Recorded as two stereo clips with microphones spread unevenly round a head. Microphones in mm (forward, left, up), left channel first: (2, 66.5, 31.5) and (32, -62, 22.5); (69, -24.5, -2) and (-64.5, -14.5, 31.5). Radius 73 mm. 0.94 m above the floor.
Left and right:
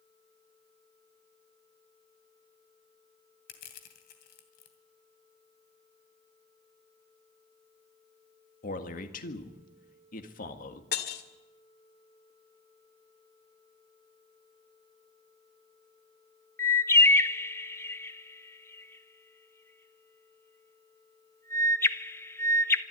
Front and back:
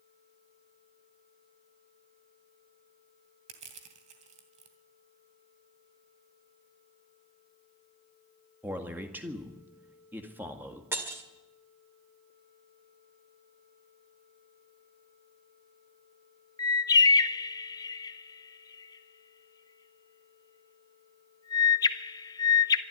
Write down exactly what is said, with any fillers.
Corollary two, it follows.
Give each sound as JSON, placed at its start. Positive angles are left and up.
{"t": 3.5, "sound": "crushing", "azimuth_deg": 130, "distance_m": 2.5}
{"t": 8.6, "sound": "a man speaking", "azimuth_deg": 90, "distance_m": 1.9}
{"t": 10.9, "sound": "breaking glass", "azimuth_deg": 100, "distance_m": 1.8}
{"t": 16.6, "sound": "a bird", "azimuth_deg": 35, "distance_m": 1.0}